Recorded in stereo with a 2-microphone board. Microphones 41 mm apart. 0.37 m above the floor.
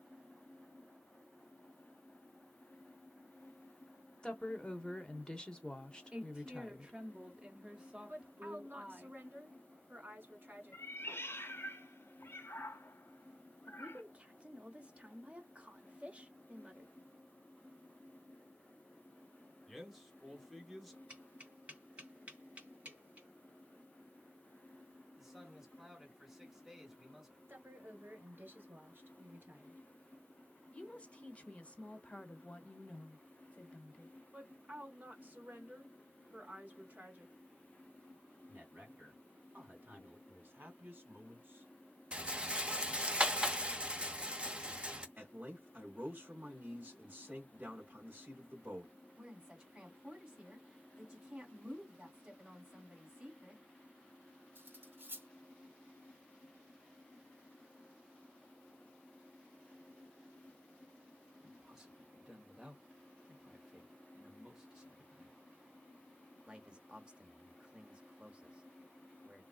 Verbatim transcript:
Supper over and dishes washed, a we retired. A tear trembled in her soft but blue I'll not eye. surrender. Her eyes were tragic. Have we been captained all this time by a codfish? They muttered. Yes, all figures. The sun was clouded for six days. We must... Supper over and dishes washed, we retired. You must teach me a small part of what you know, said Dante. But I'll not surrender. Her eyes were tragic. Ned Rector, I'll have time to look for his happiest moments. At length, I rose from my knees and sank down upon the seat of the boat. We're in such cramped quarters here that you can't move without stepping on somebody's secret. Impossible to be done without, replied Fate in her most decided way. Life is obstinate and clings closest.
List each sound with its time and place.
4.2 s a woman speaking: 25° left (ahead or behind), 0.8 m
6.1 s a woman speaking: 15° right (ahead or behind), 0.8 m
8.1 s a woman speaking: 45° right (ahead or behind), 1.6 m
10.7 s a cat meowing: 75° left (ahead or behind), 0.8 m
13.7 s a woman speaking: 25° right (ahead or behind), 0.9 m
19.7 s a man speaking: 5° left (ahead or behind), 1.4 m
21.1 s tapping: 35° right (ahead or behind), 1.9 m
25.2 s a man speaking: 5° right (ahead or behind), 2.5 m
27.5 s a woman speaking: 50° right (ahead or behind), 2.5 m
30.7 s a woman speaking: 30° left (ahead or behind), 0.9 m
34.3 s a woman speaking: 35° right (ahead or behind), 1.7 m
38.5 s a man speaking: 45° right (ahead or behind), 2.5 m
40.3 s a man speaking: 45° right (ahead or behind), 2.5 m
42.1 s a rattle: 20° right (ahead or behind), 0.5 m
45.2 s a man speaking: 35° right (ahead or behind), 1.7 m
49.2 s a woman speaking: 20° right (ahead or behind), 2.5 m
54.5 s cutlery clinking: 55° right (ahead or behind), 2 m
61.4 s a man speaking: 10° right (ahead or behind), 1.1 m
66.5 s a man speaking: 20° right (ahead or behind), 0.9 m